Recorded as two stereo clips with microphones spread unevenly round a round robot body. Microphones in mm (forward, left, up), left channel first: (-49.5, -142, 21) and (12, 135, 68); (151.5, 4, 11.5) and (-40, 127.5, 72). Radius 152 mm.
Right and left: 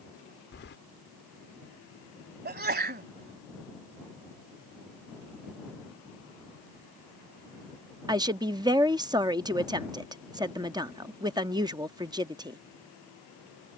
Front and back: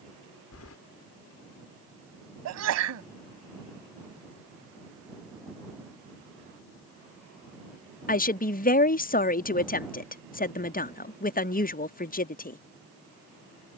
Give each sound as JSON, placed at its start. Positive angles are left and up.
{"t": 0.5, "sound": "keys jangling", "azimuth_deg": -50}
{"t": 2.5, "sound": "a sneeze", "azimuth_deg": 135}
{"t": 8.1, "sound": "a woman speaking", "azimuth_deg": -5}